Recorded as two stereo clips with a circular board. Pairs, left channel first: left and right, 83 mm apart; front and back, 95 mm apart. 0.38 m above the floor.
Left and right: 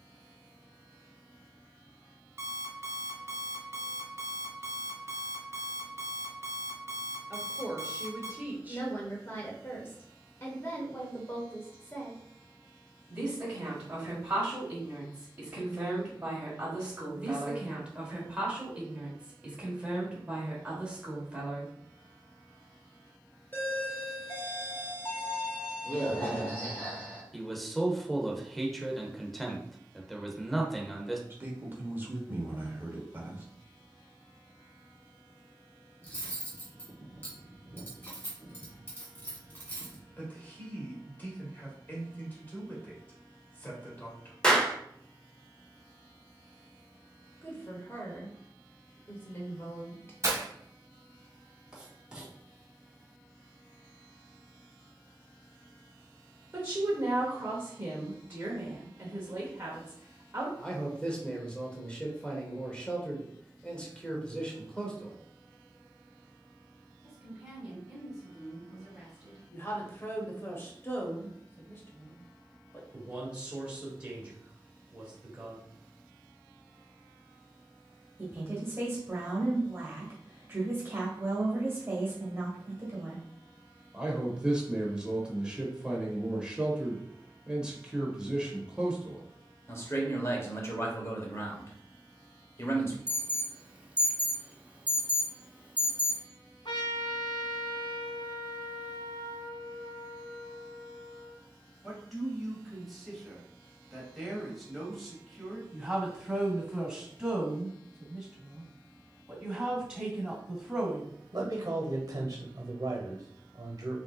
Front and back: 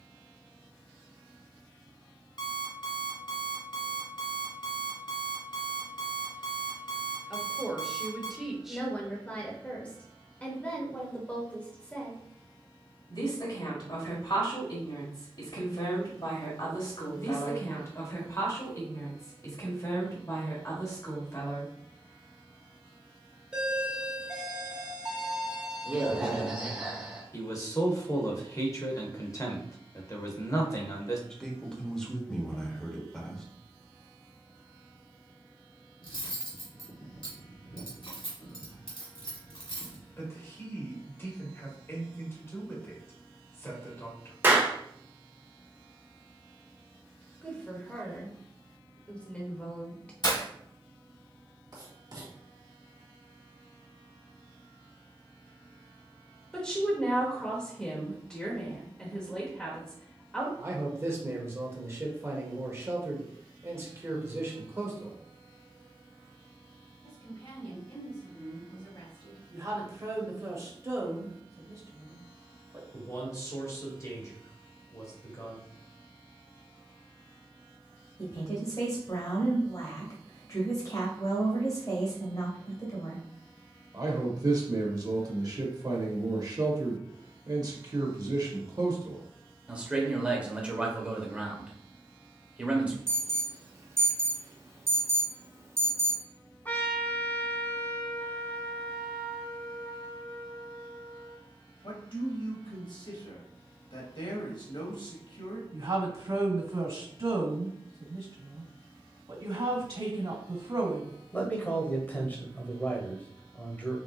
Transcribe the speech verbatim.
Of course, she would teach. No one replied at first, and then one of the boldest said, This account of her partial ignorance is confirmed by her other schoolfellow. This account of her partial ignorance is confirmed by her other schoolfellow. He was so full of hatred and contempt that there was nothing on this. Stapleton was with me when I heard it last. But he didn't have anything to do with it, said the doctor. Good for her. It was an involved. But she would now cross him, dear man, and his late habits out. I hope this may result in the ship finding a more sheltered and secure position close to him. His companion in this room was arrested. You haven't thrown the first stone, said Mister Moore. But the one source of danger was the gun. He painted his face brown and black, drew his cap well over his face, and knocked at the door. I hope this may result in the ship finding a more sheltered and secure position close to him. Now straighten your legs and let your rifle go to the ground. He remonstrated. What do you consider? That there is no security? You haven't thrown the first stone, said Mister Moore, but you have taken up the throwing. Let me call the attention of the writers on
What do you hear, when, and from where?
2.4 s an alarm clock: 30° right, 1.9 m
7.3 s a woman speaking: 95° right, 0.9 m
8.7 s a woman speaking: 60° left, 1.0 m
13.1 s a woman speaking: 20° right, 1.5 m
17.2 s a woman speaking: 20° right, 1.6 m
23.5 s a doorbell: 115° left, 1.3 m
27.3 s a man speaking: straight ahead, 0.9 m
31.3 s a man speaking: 70° right, 1.1 m
36.0 s cutlery clinking: 25° left, 1.8 m
40.2 s a man speaking: 40° left, 1.7 m
44.4 s a clap: 155° left, 1.0 m
47.4 s a woman speaking: 65° left, 1.1 m
50.2 s breaking glass: 40° right, 1.2 m
51.7 s writing: 165° right, 1.7 m
56.5 s a woman speaking: 70° right, 1.0 m
60.6 s a man speaking: 155° left, 1.1 m
67.0 s a woman speaking: 15° right, 2 m
69.5 s a woman speaking: 140° left, 1.3 m
72.9 s a man speaking: 25° right, 1.7 m
78.2 s a woman speaking: 40° right, 1.6 m
83.9 s a man speaking: 165° right, 1.2 m
89.7 s a man speaking: 110° left, 1.0 m
93.1 s an alarm: 150° right, 0.5 m
96.7 s a trumpet: 70° left, 1.1 m
101.8 s a man speaking: straight ahead, 1.8 m
105.7 s a woman speaking: 165° right, 2 m
111.3 s a man speaking: 65° right, 1.3 m